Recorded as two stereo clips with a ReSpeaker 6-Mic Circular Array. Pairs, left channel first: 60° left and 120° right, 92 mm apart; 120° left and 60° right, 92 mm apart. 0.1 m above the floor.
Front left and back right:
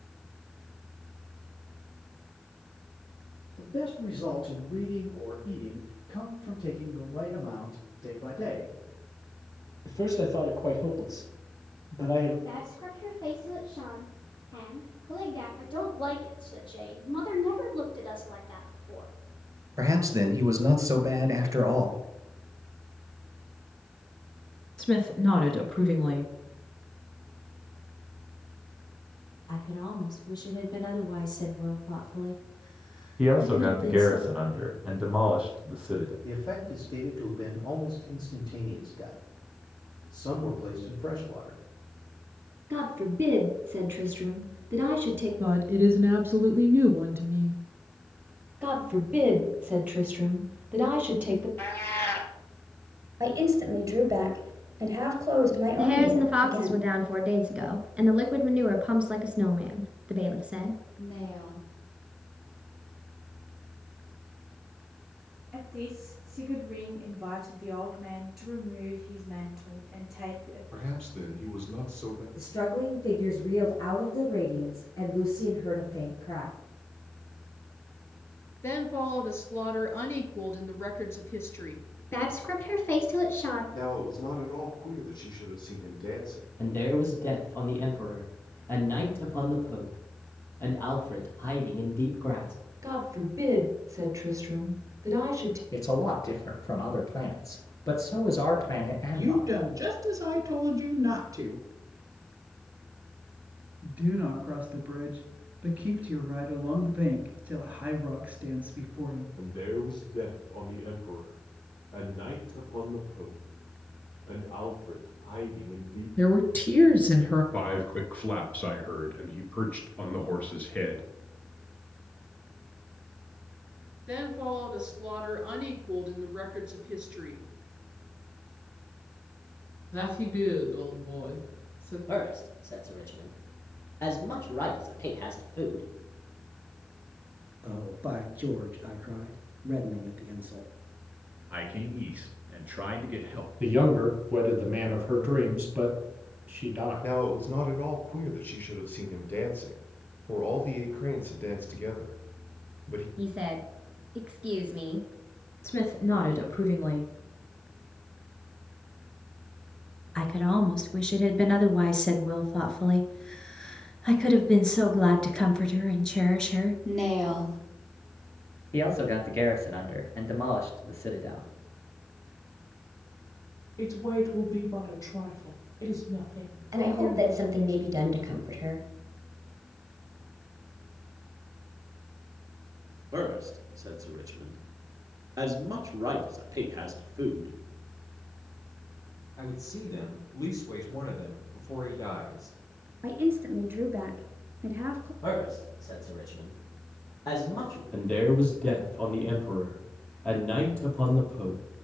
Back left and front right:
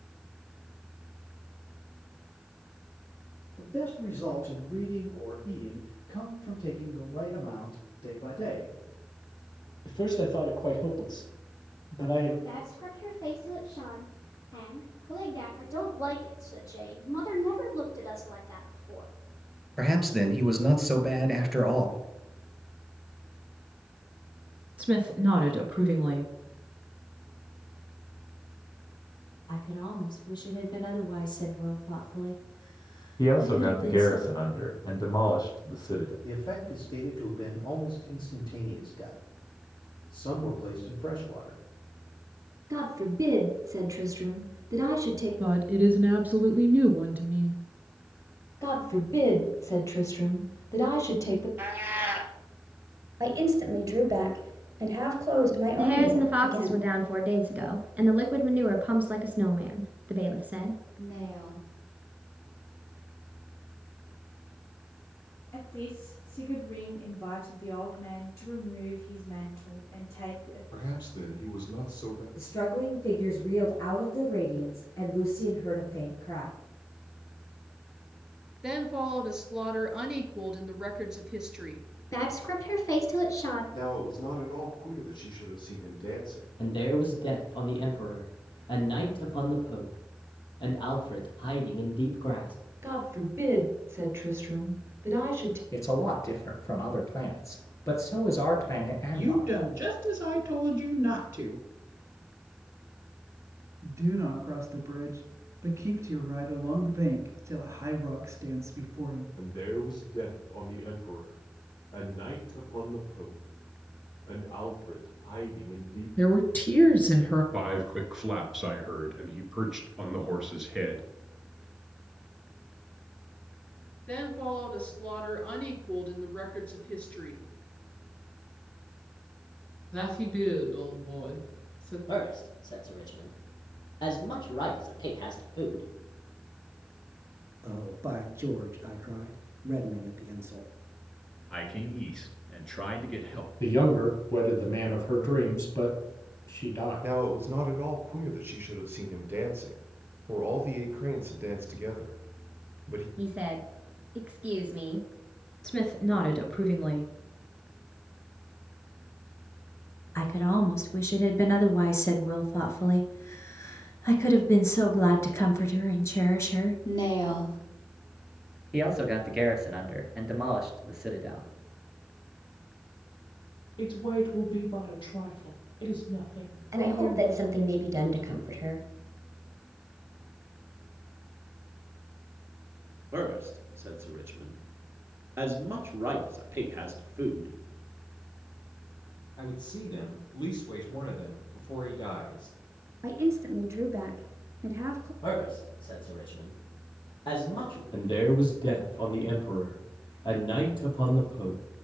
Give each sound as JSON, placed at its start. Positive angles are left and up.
{"t": 3.6, "sound": "a man speaking", "azimuth_deg": 50, "distance_m": 3.0}
{"t": 9.8, "sound": "a man speaking", "azimuth_deg": 105, "distance_m": 2.5}
{"t": 12.4, "sound": "a woman speaking", "azimuth_deg": 90, "distance_m": 2.0}
{"t": 15.6, "sound": "a woman speaking", "azimuth_deg": 70, "distance_m": 4.0}
{"t": 19.8, "sound": "a man speaking", "azimuth_deg": -150, "distance_m": 1.5}
{"t": 24.8, "sound": "a woman speaking", "azimuth_deg": -10, "distance_m": 1.1}
{"t": 29.5, "sound": "a woman speaking", "azimuth_deg": 95, "distance_m": 3.5}
{"t": 33.2, "sound": "a man speaking", "azimuth_deg": 155, "distance_m": 3.0}
{"t": 36.2, "sound": "a man speaking", "azimuth_deg": 90, "distance_m": 4.5}
{"t": 42.7, "sound": "a woman speaking", "azimuth_deg": -70, "distance_m": 1.9}
{"t": 45.4, "sound": "a woman speaking", "azimuth_deg": -105, "distance_m": 1.2}
{"t": 48.6, "sound": "a woman speaking", "azimuth_deg": 165, "distance_m": 2.0}
{"t": 51.6, "sound": "a cat meowing", "azimuth_deg": 0, "distance_m": 1.1}
{"t": 53.2, "sound": "a woman speaking", "azimuth_deg": -90, "distance_m": 1.9}
{"t": 55.8, "sound": "a woman speaking", "azimuth_deg": -70, "distance_m": 1.1}
{"t": 61.0, "sound": "a woman speaking", "azimuth_deg": 70, "distance_m": 3.5}
{"t": 65.5, "sound": "a woman speaking", "azimuth_deg": 155, "distance_m": 2.0}
{"t": 70.7, "sound": "a man speaking", "azimuth_deg": 140, "distance_m": 3.0}
{"t": 72.4, "sound": "a woman speaking", "azimuth_deg": 85, "distance_m": 2.0}
{"t": 78.6, "sound": "a woman speaking", "azimuth_deg": 20, "distance_m": 1.3}
{"t": 82.1, "sound": "a woman speaking", "azimuth_deg": 105, "distance_m": 1.7}
{"t": 83.7, "sound": "a man speaking", "azimuth_deg": 95, "distance_m": 4.5}
{"t": 86.6, "sound": "a man speaking", "azimuth_deg": 120, "distance_m": 2.5}
{"t": 92.8, "sound": "a woman speaking", "azimuth_deg": -100, "distance_m": 2.0}
{"t": 95.7, "sound": "a man speaking", "azimuth_deg": 85, "distance_m": 2.5}
{"t": 99.1, "sound": "a woman speaking", "azimuth_deg": -110, "distance_m": 2.0}
{"t": 103.8, "sound": "a woman speaking", "azimuth_deg": -60, "distance_m": 2.0}
{"t": 109.3, "sound": "a man speaking", "azimuth_deg": 85, "distance_m": 4.0}
{"t": 116.2, "sound": "a woman speaking", "azimuth_deg": 90, "distance_m": 1.4}
{"t": 117.5, "sound": "a man speaking", "azimuth_deg": 20, "distance_m": 1.3}
{"t": 124.1, "sound": "a woman speaking", "azimuth_deg": 170, "distance_m": 1.8}
{"t": 129.9, "sound": "a woman speaking", "azimuth_deg": 55, "distance_m": 1.8}
{"t": 132.1, "sound": "a man speaking", "azimuth_deg": 115, "distance_m": 2.5}
{"t": 137.6, "sound": "a man speaking", "azimuth_deg": -75, "distance_m": 1.3}
{"t": 141.5, "sound": "a man speaking", "azimuth_deg": -165, "distance_m": 1.5}
{"t": 143.6, "sound": "a man speaking", "azimuth_deg": 170, "distance_m": 2.5}
{"t": 147.0, "sound": "a man speaking", "azimuth_deg": 0, "distance_m": 1.7}
{"t": 153.2, "sound": "a woman speaking", "azimuth_deg": -85, "distance_m": 1.1}
{"t": 155.6, "sound": "a woman speaking", "azimuth_deg": 45, "distance_m": 1.2}
{"t": 160.2, "sound": "a woman speaking", "azimuth_deg": 135, "distance_m": 1.2}
{"t": 166.8, "sound": "a woman speaking", "azimuth_deg": 150, "distance_m": 2.0}
{"t": 168.7, "sound": "a man speaking", "azimuth_deg": 25, "distance_m": 1.8}
{"t": 173.8, "sound": "a woman speaking", "azimuth_deg": 110, "distance_m": 3.5}
{"t": 176.7, "sound": "a woman speaking", "azimuth_deg": -95, "distance_m": 2.0}
{"t": 183.1, "sound": "a man speaking", "azimuth_deg": -105, "distance_m": 1.4}
{"t": 189.4, "sound": "a man speaking", "azimuth_deg": 105, "distance_m": 3.0}
{"t": 193.0, "sound": "a woman speaking", "azimuth_deg": -80, "distance_m": 1.2}
{"t": 195.2, "sound": "a man speaking", "azimuth_deg": 100, "distance_m": 3.5}
{"t": 197.9, "sound": "a man speaking", "azimuth_deg": 135, "distance_m": 3.0}